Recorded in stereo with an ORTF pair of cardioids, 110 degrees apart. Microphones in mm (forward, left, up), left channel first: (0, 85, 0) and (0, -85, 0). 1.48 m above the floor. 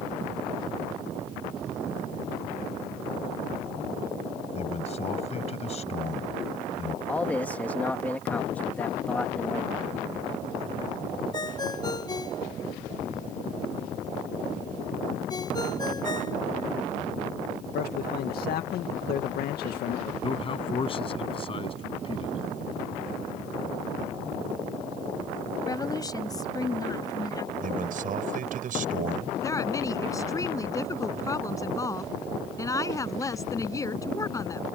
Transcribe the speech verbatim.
They went softly to the storm. All this has not been accomplished without thought and labor. First we find the sapling and clear the branches from it. Note how force is emphasized repeatedly. Revolutions spring not from an effort. They went softly to the storm. There are many extremely difficult problems involved, and I have less than a year to work on them.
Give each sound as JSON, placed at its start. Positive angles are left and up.
{"t": 4.5, "sound": "a man speaking", "azimuth_deg": 40}
{"t": 7.1, "sound": "a man speaking", "azimuth_deg": 10}
{"t": 11.3, "sound": "a ringtone", "azimuth_deg": 25}
{"t": 17.7, "sound": "a man speaking", "azimuth_deg": 65}
{"t": 20.2, "sound": "a man speaking", "azimuth_deg": 30}
{"t": 25.6, "sound": "a woman speaking", "azimuth_deg": 20}
{"t": 27.6, "sound": "a man speaking", "azimuth_deg": -50}
{"t": 29.4, "sound": "a woman speaking", "azimuth_deg": 20}